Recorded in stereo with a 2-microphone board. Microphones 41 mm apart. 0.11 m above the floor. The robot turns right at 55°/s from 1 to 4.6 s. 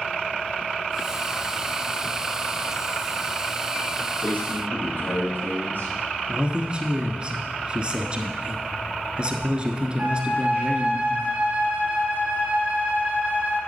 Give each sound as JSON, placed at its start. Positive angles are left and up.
{"t": 4.2, "sound": "a man speaking", "side_deg": 25, "distance_m": 4.0}
{"t": 6.3, "sound": "a man speaking", "side_deg": -25, "distance_m": 1.2}
{"t": 10.0, "sound": "a flute", "side_deg": -40, "distance_m": 3.5}